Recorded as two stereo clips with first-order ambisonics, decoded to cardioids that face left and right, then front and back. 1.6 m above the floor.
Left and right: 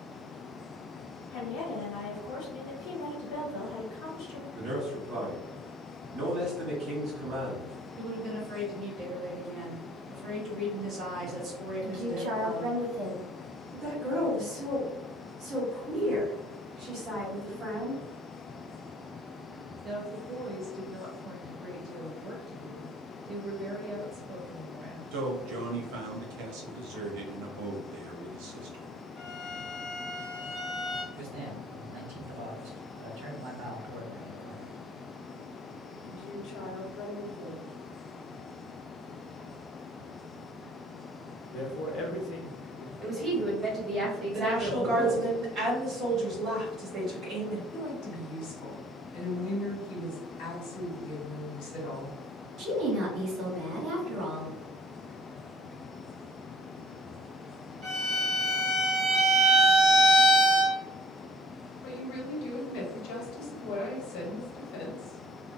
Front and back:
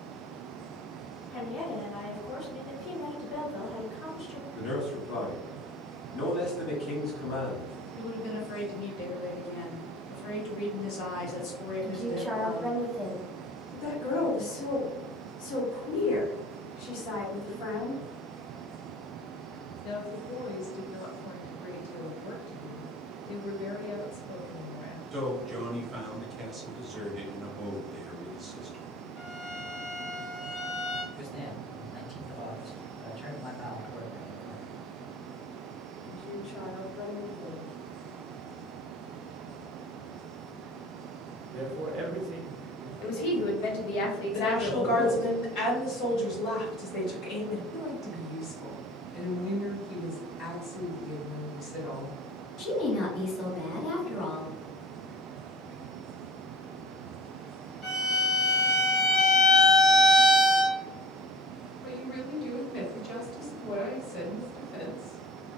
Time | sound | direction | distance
1.3 | a woman speaking | 65° left | 1.3 m
4.5 | a man speaking | 25° right | 1.7 m
8.0 | a woman speaking | 25° right | 1.1 m
11.8 | a woman speaking | 100° right | 1.1 m
13.7 | a woman speaking | 25° right | 1.2 m
19.8 | a woman speaking | 15° right | 1.2 m
25.1 | a man speaking | 110° right | 0.8 m
29.2 | a violin | 105° left | 1.4 m
31.1 | a man speaking | 95° right | 1.1 m
36.0 | a woman speaking | 60° left | 1.0 m
41.5 | a man speaking | 135° left | 0.8 m
43.0 | a woman speaking | 10° right | 1.0 m
44.3 | a woman speaking | 35° right | 1.4 m
47.7 | a woman speaking | 70° left | 1.3 m
52.6 | a woman speaking | 45° right | 1.0 m
57.8 | a violin | 95° right | 1.6 m
61.8 | a woman speaking | 65° left | 1.2 m